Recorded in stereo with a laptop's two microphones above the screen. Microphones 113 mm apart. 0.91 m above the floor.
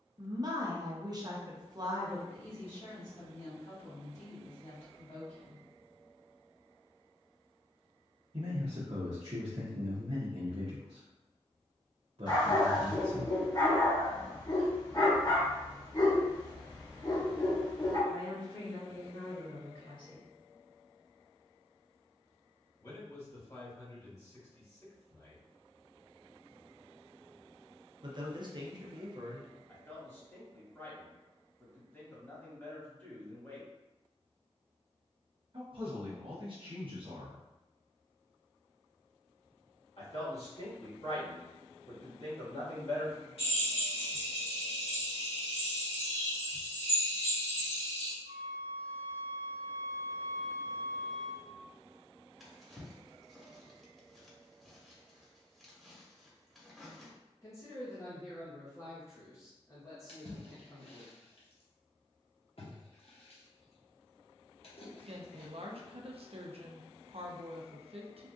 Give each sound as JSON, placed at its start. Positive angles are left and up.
{"t": 0.2, "sound": "a woman speaking", "side_deg": -35, "distance_m": 0.8}
{"t": 2.3, "sound": "a woman speaking", "side_deg": 80, "distance_m": 1.8}
{"t": 8.3, "sound": "a man speaking", "side_deg": -50, "distance_m": 0.7}
{"t": 12.3, "sound": "a dog barking", "side_deg": 40, "distance_m": 1.2}
{"t": 18.1, "sound": "a woman speaking", "side_deg": 50, "distance_m": 1.7}
{"t": 22.8, "sound": "a man speaking", "side_deg": 30, "distance_m": 1.6}
{"t": 28.0, "sound": "a man speaking", "side_deg": -40, "distance_m": 0.7}
{"t": 29.7, "sound": "a man speaking", "side_deg": 20, "distance_m": 1.6}
{"t": 35.5, "sound": "a man speaking", "side_deg": -50, "distance_m": 1.1}
{"t": 40.0, "sound": "a man speaking", "side_deg": 65, "distance_m": 1.9}
{"t": 43.4, "sound": "a drill", "side_deg": 55, "distance_m": 1.3}
{"t": 48.2, "sound": "a flute", "side_deg": 50, "distance_m": 1.8}
{"t": 52.4, "sound": "a drawer", "side_deg": 5, "distance_m": 1.1}
{"t": 57.4, "sound": "a man speaking", "side_deg": 30, "distance_m": 0.9}
{"t": 60.1, "sound": "a splash", "side_deg": 55, "distance_m": 0.8}
{"t": 65.0, "sound": "a woman speaking", "side_deg": -55, "distance_m": 0.6}